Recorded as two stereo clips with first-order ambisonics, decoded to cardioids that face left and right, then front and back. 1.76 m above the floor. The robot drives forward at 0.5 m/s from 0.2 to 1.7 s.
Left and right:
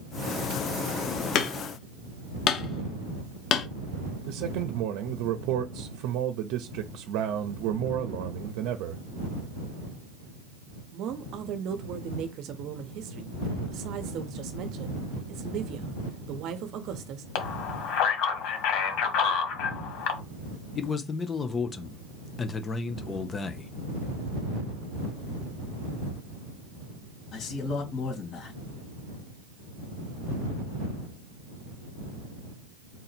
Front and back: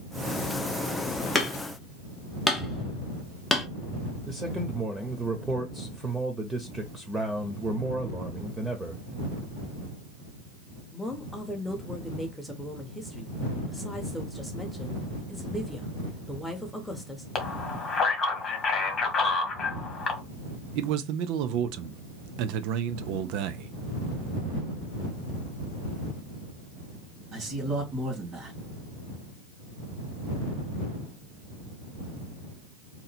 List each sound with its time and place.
1.4 s hammering: 70° left, 1.2 m; by 3.7 s 80° left, 1.2 m
4.3 s a man speaking: 100° right, 0.7 m
10.9 s a woman speaking: 85° right, 0.8 m
17.4 s a man speaking: 65° left, 1.9 m
20.8 s a man speaking: 160° left, 0.7 m
27.3 s a man speaking: 130° left, 2.5 m